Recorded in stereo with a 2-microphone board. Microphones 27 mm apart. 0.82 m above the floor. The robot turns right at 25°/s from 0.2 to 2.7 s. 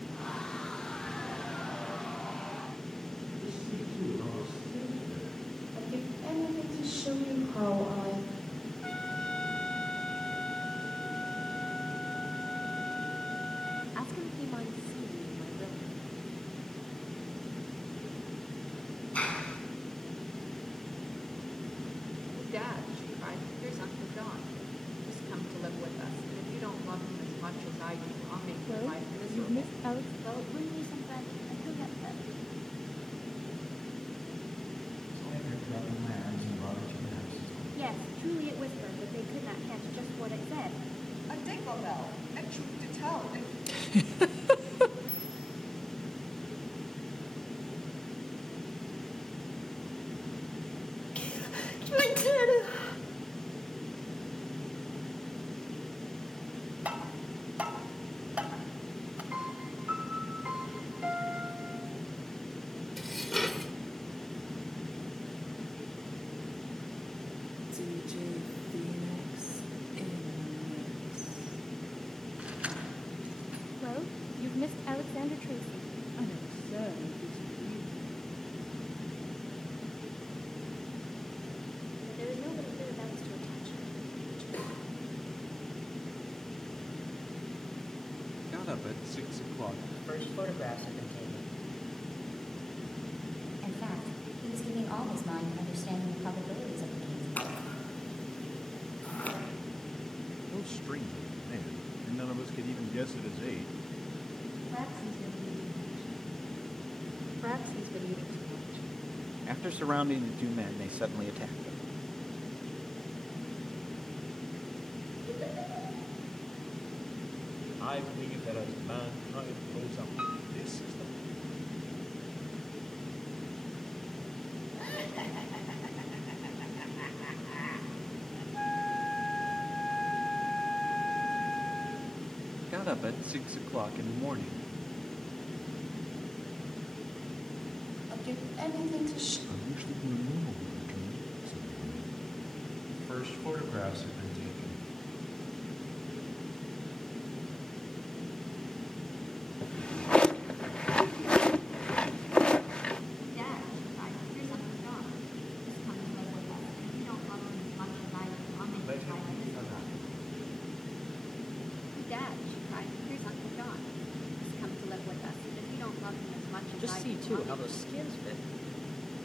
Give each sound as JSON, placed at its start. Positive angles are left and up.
{"t": 3.4, "sound": "a man speaking", "side_deg": -20, "distance_m": 10.0}
{"t": 5.8, "sound": "a woman speaking", "side_deg": 5, "distance_m": 4.5}
{"t": 8.8, "sound": "a trumpet", "side_deg": 35, "distance_m": 1.1}
{"t": 13.9, "sound": "a woman speaking", "side_deg": 35, "distance_m": 2.0}
{"t": 19.1, "sound": "a clap", "side_deg": 50, "distance_m": 8.0}
{"t": 22.4, "sound": "a woman speaking", "side_deg": -30, "distance_m": 4.0}
{"t": 28.7, "sound": "a woman speaking", "side_deg": 30, "distance_m": 0.7}
{"t": 30.2, "sound": "a woman speaking", "side_deg": 45, "distance_m": 2.5}
{"t": 35.1, "sound": "a man speaking", "side_deg": 65, "distance_m": 6.5}
{"t": 37.8, "sound": "a woman speaking", "side_deg": -75, "distance_m": 1.6}
{"t": 41.3, "sound": "a woman speaking", "side_deg": 35, "distance_m": 5.5}
{"t": 43.7, "sound": "a giggle", "side_deg": 15, "distance_m": 0.5}
{"t": 45.1, "sound": "a bell", "side_deg": -60, "distance_m": 3.0}
{"t": 51.1, "sound": "a sneeze", "side_deg": 45, "distance_m": 1.4}
{"t": 56.9, "sound": "tapping", "side_deg": -55, "distance_m": 5.0}
{"t": 59.3, "sound": "a piano", "side_deg": -50, "distance_m": 2.5}
{"t": 63.0, "sound": "dishes clattering", "side_deg": 5, "distance_m": 1.7}
{"t": 67.7, "sound": "a woman speaking", "side_deg": -35, "distance_m": 1.0}
{"t": 72.4, "sound": "keys jangling", "side_deg": -45, "distance_m": 7.5}
{"t": 73.8, "sound": "a woman speaking", "side_deg": 45, "distance_m": 1.1}
{"t": 76.2, "sound": "a woman speaking", "side_deg": 50, "distance_m": 1.6}
{"t": 82.1, "sound": "a woman speaking", "side_deg": 30, "distance_m": 3.5}
{"t": 84.5, "sound": "a snare drum", "side_deg": 85, "distance_m": 9.0}
{"t": 88.5, "sound": "a man speaking", "side_deg": 0, "distance_m": 1.4}
{"t": 89.9, "sound": "a man speaking", "side_deg": 65, "distance_m": 4.0}
{"t": 93.6, "sound": "a woman speaking", "side_deg": 0, "distance_m": 6.0}
{"t": 97.4, "sound": "scissors", "side_deg": 80, "distance_m": 8.0}
{"t": 100.5, "sound": "a man speaking", "side_deg": 25, "distance_m": 0.7}
{"t": 104.7, "sound": "a woman speaking", "side_deg": -5, "distance_m": 5.5}
{"t": 107.4, "sound": "a woman speaking", "side_deg": -70, "distance_m": 2.5}
{"t": 109.5, "sound": "a man speaking", "side_deg": -50, "distance_m": 0.7}
{"t": 115.3, "sound": "a giggle", "side_deg": -25, "distance_m": 9.0}
{"t": 117.8, "sound": "a man speaking", "side_deg": 15, "distance_m": 3.0}
{"t": 120.2, "sound": "a piano", "side_deg": -45, "distance_m": 0.9}
{"t": 124.7, "sound": "laughter", "side_deg": 55, "distance_m": 8.0}
{"t": 128.5, "sound": "a flute", "side_deg": 30, "distance_m": 1.0}
{"t": 132.7, "sound": "a man speaking", "side_deg": -55, "distance_m": 1.7}
{"t": 138.1, "sound": "a woman speaking", "side_deg": 5, "distance_m": 5.0}
{"t": 139.5, "sound": "a man speaking", "side_deg": -50, "distance_m": 1.2}
{"t": 142.9, "sound": "a man speaking", "side_deg": 5, "distance_m": 5.0}
{"t": 149.6, "sound": "a drawer", "side_deg": 40, "distance_m": 0.5}
{"t": 153.2, "sound": "a woman speaking", "side_deg": 45, "distance_m": 6.5}
{"t": 158.8, "sound": "a man speaking", "side_deg": -75, "distance_m": 3.0}
{"t": 161.9, "sound": "a woman speaking", "side_deg": 65, "distance_m": 2.0}
{"t": 166.8, "sound": "a man speaking", "side_deg": 25, "distance_m": 0.8}